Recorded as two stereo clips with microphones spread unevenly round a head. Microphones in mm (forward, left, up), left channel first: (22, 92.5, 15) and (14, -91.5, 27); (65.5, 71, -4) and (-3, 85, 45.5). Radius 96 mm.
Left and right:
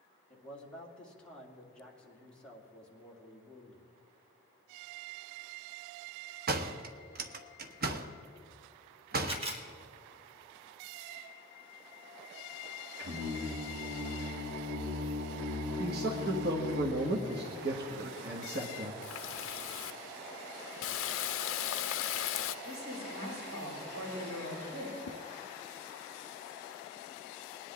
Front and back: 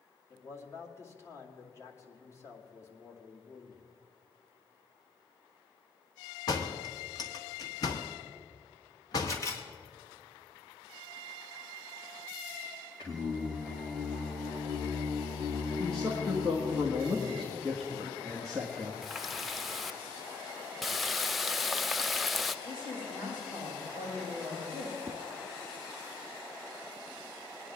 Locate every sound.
0.3 s a man speaking: 5° left, 2.5 m
6.5 s a door slam: 50° right, 0.9 m
9.3 s a camera shutter: 35° right, 2 m
13.0 s singing: 75° right, 3 m
15.8 s a man speaking: 70° right, 1.5 m
19.0 s a running tap: 75° left, 0.5 m
22.6 s a woman speaking: 60° right, 4.5 m
25.1 s a whoosh: 90° left, 0.5 m